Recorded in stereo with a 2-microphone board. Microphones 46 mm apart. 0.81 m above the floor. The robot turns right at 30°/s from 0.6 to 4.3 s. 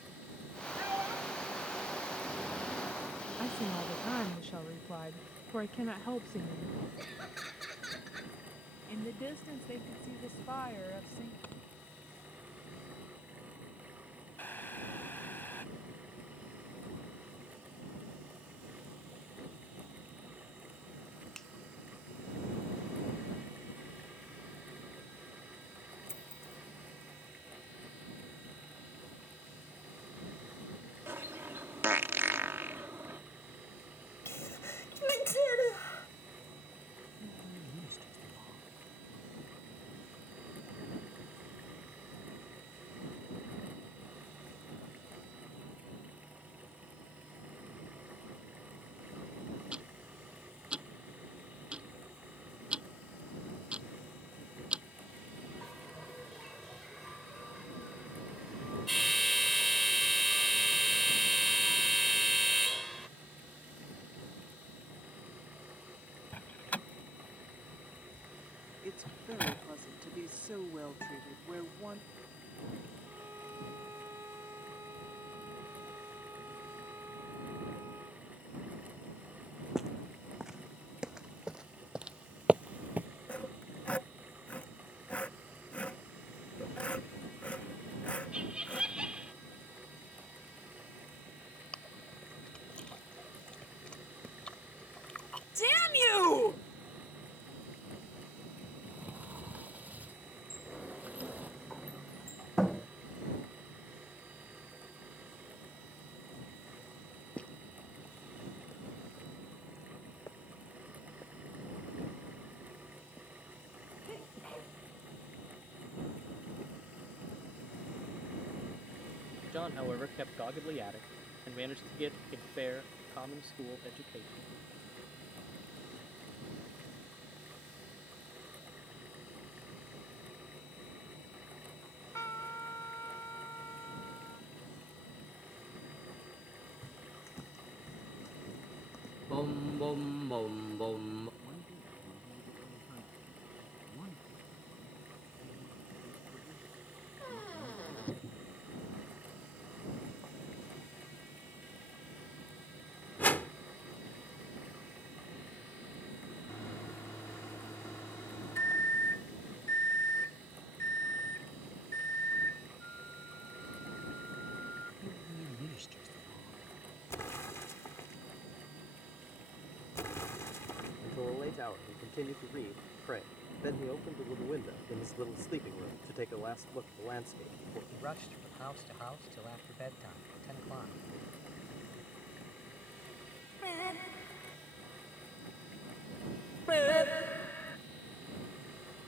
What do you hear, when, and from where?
0.8 s a child speaking: 70° right (ahead or behind); by 2.9 s 45° right (ahead or behind)
3.4 s a woman speaking: 5° left (ahead or behind); by 6.8 s 20° left (ahead or behind)
7.0 s laughter: centre (ahead or behind)
8.9 s a woman speaking: 45° left (ahead or behind)
11.4 s snoring: 40° left (ahead or behind)
14.4 s boiling: 50° left (ahead or behind)
21.4 s a finger snap: 10° left (ahead or behind)
26.1 s a dropped coin: 60° left (ahead or behind)
31.1 s a bird: 55° right (ahead or behind)
34.2 s a sneeze: 65° left (ahead or behind)
37.2 s a woman speaking: 60° right (ahead or behind)
49.7 s ticking: 20° right (ahead or behind)
55.6 s a bell: centre (ahead or behind)
66.3 s a door slam: 35° left (ahead or behind)
68.8 s a woman speaking: 30° right (ahead or behind)
71.0 s a guitar: 60° left (ahead or behind)
73.1 s a violin: 75° right (ahead or behind)
79.8 s footsteps: 10° right (ahead or behind); by 83.1 s 35° right (ahead or behind)
83.3 s sawing: 30° left (ahead or behind)
88.3 s laughter: 20° right (ahead or behind)
91.7 s chewing: 25° left (ahead or behind)
95.5 s a shout: 70° left (ahead or behind)
98.6 s a sliding door: 35° right (ahead or behind)
100.5 s a sliding door: 10° left (ahead or behind)
107.4 s footsteps: 25° left (ahead or behind); by 113.9 s 85° left
114.1 s a sneeze: 25° left (ahead or behind)
119.5 s a man speaking: 25° right (ahead or behind)
131.8 s a trumpet: 75° left (ahead or behind)
136.8 s footsteps: 75° left (ahead or behind); by 139.2 s 65° left (ahead or behind)
139.3 s singing: centre (ahead or behind)
141.4 s a man speaking: 55° left (ahead or behind)
147.2 s a squeak: 30° left (ahead or behind)
153.2 s a whoosh: 40° left (ahead or behind)
156.5 s a microwave: 75° left (ahead or behind)
162.8 s a flute: 40° left (ahead or behind)
165.0 s a woman speaking: 5° right (ahead or behind)
167.1 s an explosion: 75° left (ahead or behind)
171.0 s a man speaking: 65° left (ahead or behind)
177.9 s a man speaking: 25° left (ahead or behind)
183.6 s singing: 60° left (ahead or behind)
186.7 s singing: 45° left (ahead or behind)